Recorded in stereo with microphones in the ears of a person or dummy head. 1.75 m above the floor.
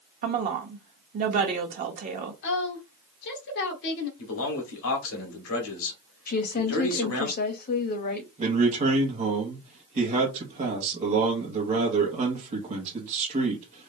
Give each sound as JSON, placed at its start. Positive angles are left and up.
{"t": 0.2, "sound": "a woman speaking", "side_deg": -45, "distance_m": 0.7}
{"t": 2.4, "sound": "a woman speaking", "side_deg": 60, "distance_m": 1.3}
{"t": 4.2, "sound": "a man speaking", "side_deg": 75, "distance_m": 1.4}
{"t": 6.3, "sound": "a woman speaking", "side_deg": 45, "distance_m": 0.6}
{"t": 8.4, "sound": "a man speaking", "side_deg": -35, "distance_m": 1.3}